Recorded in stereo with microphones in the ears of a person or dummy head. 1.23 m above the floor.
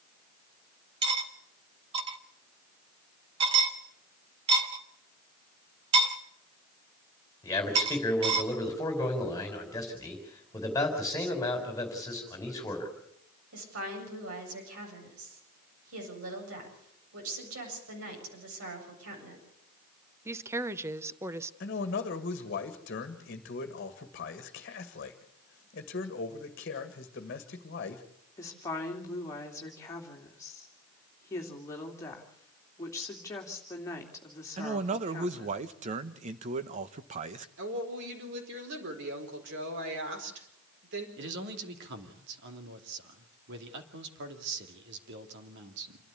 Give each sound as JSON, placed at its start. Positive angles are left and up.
{"t": 1.0, "sound": "cutlery clinking", "side_deg": -30, "distance_m": 0.8}
{"t": 7.4, "sound": "a man speaking", "side_deg": 20, "distance_m": 4.0}
{"t": 13.5, "sound": "a woman speaking", "side_deg": -80, "distance_m": 7.5}
{"t": 20.2, "sound": "a woman speaking", "side_deg": -15, "distance_m": 0.9}
{"t": 21.6, "sound": "a man speaking", "side_deg": 50, "distance_m": 1.8}
{"t": 28.4, "sound": "a woman speaking", "side_deg": 20, "distance_m": 3.0}
{"t": 34.6, "sound": "a man speaking", "side_deg": -40, "distance_m": 0.9}
{"t": 37.6, "sound": "a woman speaking", "side_deg": -75, "distance_m": 4.5}
{"t": 41.2, "sound": "a man speaking", "side_deg": -70, "distance_m": 2.5}